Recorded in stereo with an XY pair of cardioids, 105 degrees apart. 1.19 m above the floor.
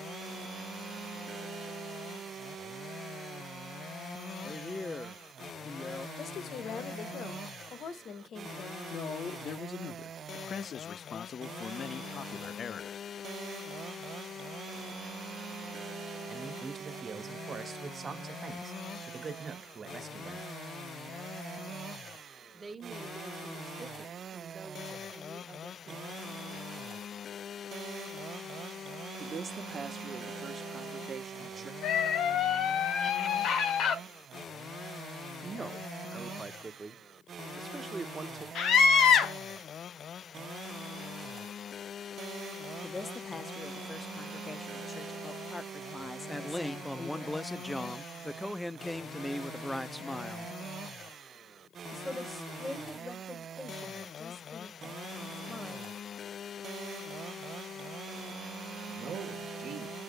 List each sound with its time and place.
4.4 s a man speaking: 25° left, 0.6 m
6.2 s a woman speaking: 55° left, 1.1 m
8.9 s a man speaking: 55° left, 0.8 m
10.3 s a man speaking: 45° left, 0.5 m
16.3 s a man speaking: 35° right, 1.6 m
22.5 s a woman speaking: 30° right, 1.1 m
29.2 s a woman speaking: 40° right, 1.1 m
31.8 s a scream: 65° left, 1.2 m
35.4 s a man speaking: 25° right, 1.0 m
38.5 s a scream: 65° left, 1.5 m
42.8 s a woman speaking: 25° left, 0.6 m
46.3 s a man speaking: 5° left, 0.6 m
51.9 s a woman speaking: 10° left, 1.0 m
58.9 s a man speaking: 65° right, 1.2 m